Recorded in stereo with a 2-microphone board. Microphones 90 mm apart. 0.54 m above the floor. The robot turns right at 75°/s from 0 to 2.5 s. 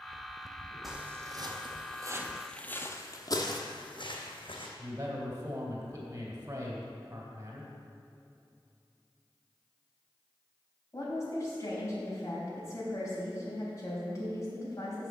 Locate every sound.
0.8 s footsteps: centre (ahead or behind), 1.4 m; by 4.7 s 75° left (ahead or behind), 1.7 m
4.8 s a man speaking: 40° right (ahead or behind), 2.5 m
10.9 s a woman speaking: 35° left (ahead or behind), 3 m